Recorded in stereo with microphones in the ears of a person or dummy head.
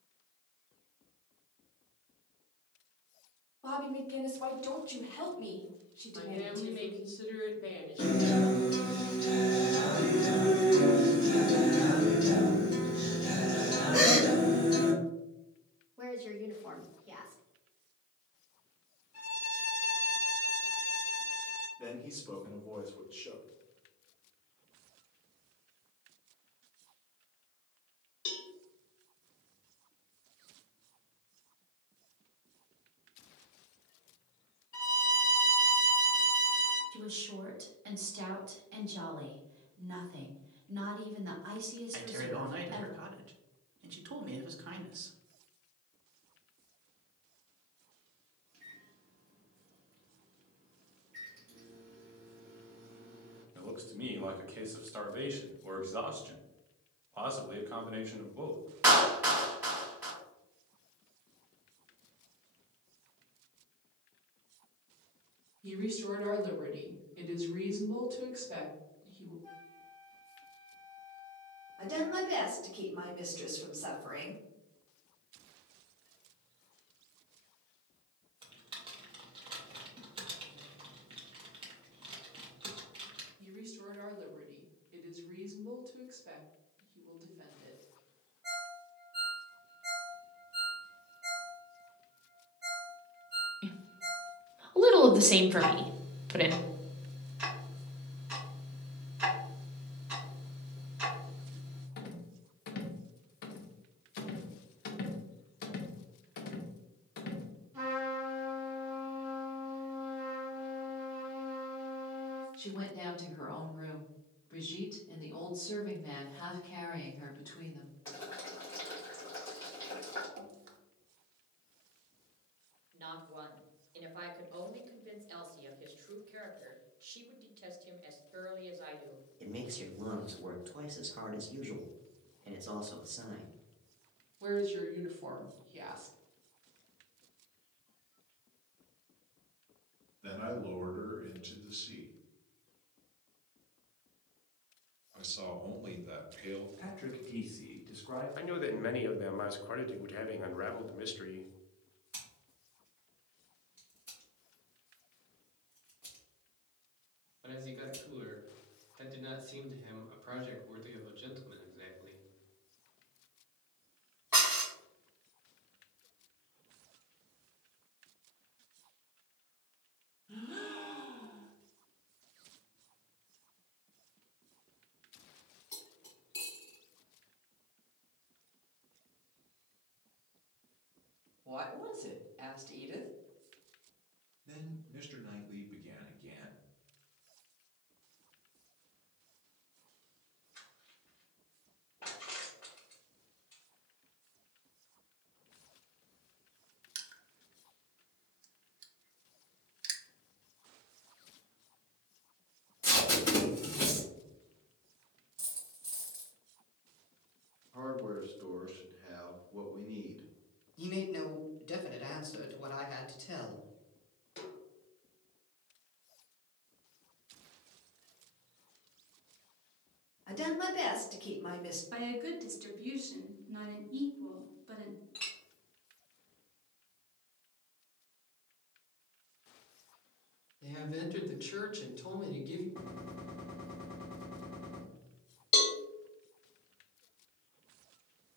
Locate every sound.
3.6 s a woman speaking: 15° left (ahead or behind), 1.4 m
6.1 s a woman speaking: 55° left (ahead or behind), 0.7 m
8.0 s a guitar: 30° left (ahead or behind), 1.8 m
13.9 s a gasp: 20° right (ahead or behind), 1.9 m
16.0 s a woman speaking: 10° right (ahead or behind), 1.0 m
19.1 s a violin: 10° right (ahead or behind), 1.7 m
21.8 s a man speaking: 5° right (ahead or behind), 1.8 m
28.2 s a cowbell: 70° left (ahead or behind), 0.6 m
34.7 s a violin: 20° left (ahead or behind), 0.8 m
36.9 s a woman speaking: 65° right (ahead or behind), 1.1 m
41.9 s a man speaking: 70° right (ahead or behind), 0.6 m
48.5 s a microwave: 50° right (ahead or behind), 0.8 m
53.5 s a man speaking: 15° right (ahead or behind), 0.7 m
58.8 s a clap: 10° right (ahead or behind), 1.5 m
65.6 s a woman speaking: 30° right (ahead or behind), 1.7 m
69.4 s a flute: 20° left (ahead or behind), 1.1 m
71.8 s a woman speaking: 25° right (ahead or behind), 1.3 m
78.4 s typing on a keyboard: 30° right (ahead or behind), 0.6 m
83.4 s a woman speaking: 50° right (ahead or behind), 0.7 m
88.4 s a ringtone: 10° right (ahead or behind), 1.7 m
93.6 s a woman speaking: 5° right (ahead or behind), 0.5 m
95.5 s ticking: 10° right (ahead or behind), 0.8 m
102.0 s a rattle: 50° left (ahead or behind), 0.6 m
107.7 s a trumpet: 15° right (ahead or behind), 1.1 m
112.6 s a woman speaking: 15° left (ahead or behind), 0.7 m
118.0 s boiling: 15° left (ahead or behind), 1.8 m
120.4 s dripping: 50° right (ahead or behind), 0.5 m
122.9 s a woman speaking: 55° right (ahead or behind), 0.8 m
129.4 s a man speaking: 35° right (ahead or behind), 0.6 m
134.4 s a woman speaking: 40° right (ahead or behind), 0.9 m
140.2 s a man speaking: 35° right (ahead or behind), 1.9 m
145.1 s a man speaking: 45° right (ahead or behind), 0.8 m
146.8 s a man speaking: 50° left (ahead or behind), 1.0 m
148.4 s a man speaking: 65° left (ahead or behind), 0.5 m
152.1 s scissors: 10° right (ahead or behind), 1.2 m
157.4 s a man speaking: 30° right (ahead or behind), 1.1 m
164.3 s dishes clattering: 15° right (ahead or behind), 1.3 m
170.3 s a gasp: centre (ahead or behind), 1.1 m
175.7 s cutlery clinking: 15° left (ahead or behind), 1.0 m
181.4 s a woman speaking: 30° right (ahead or behind), 0.7 m
184.4 s a man speaking: 70° right (ahead or behind), 0.5 m
190.6 s crushing: 10° left (ahead or behind), 1.4 m
196.9 s crushing: 55° right (ahead or behind), 0.6 m
202.8 s tape being pulled: 15° left (ahead or behind), 1.9 m
205.4 s a dropped coin: 30° right (ahead or behind), 1.7 m
207.7 s a man speaking: 20° right (ahead or behind), 0.9 m
210.8 s a man speaking: 55° left (ahead or behind), 1.1 m
214.4 s a snare drum: 35° left (ahead or behind), 1.1 m
220.3 s a woman speaking: 45° left (ahead or behind), 1.3 m
221.9 s a woman speaking: 55° right (ahead or behind), 1.2 m
225.2 s a clink: 5° left (ahead or behind), 0.6 m
230.6 s a woman speaking: 55° left (ahead or behind), 0.9 m
232.8 s a gunshot: 20° right (ahead or behind), 1.8 m
235.5 s a cowbell: 35° left (ahead or behind), 0.8 m